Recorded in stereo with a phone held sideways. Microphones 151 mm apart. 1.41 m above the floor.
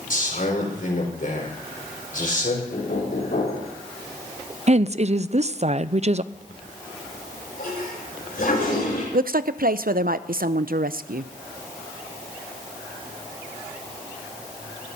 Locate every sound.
0.1 s a man speaking: 65° left (ahead or behind), 4.5 m
2.7 s knocking: 80° left, 4 m
4.7 s a woman speaking: 45° right (ahead or behind), 0.5 m
6.3 s a toilet flushing: 80° left, 7 m
9.1 s a woman speaking: 75° right (ahead or behind), 0.6 m